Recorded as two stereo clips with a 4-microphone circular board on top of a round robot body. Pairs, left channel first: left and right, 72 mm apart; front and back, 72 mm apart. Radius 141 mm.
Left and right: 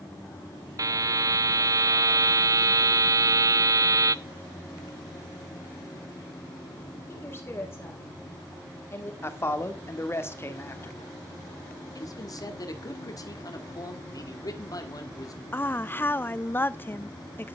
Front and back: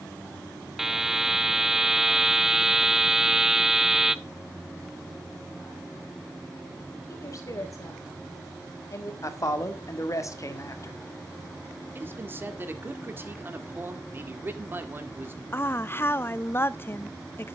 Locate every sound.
0.8 s a buzzer: 100° right, 0.6 m
7.1 s a woman speaking: 35° left, 4 m
9.2 s a man speaking: 40° left, 2.0 m
11.9 s a man speaking: 120° left, 1.9 m
15.5 s a woman speaking: 40° left, 0.6 m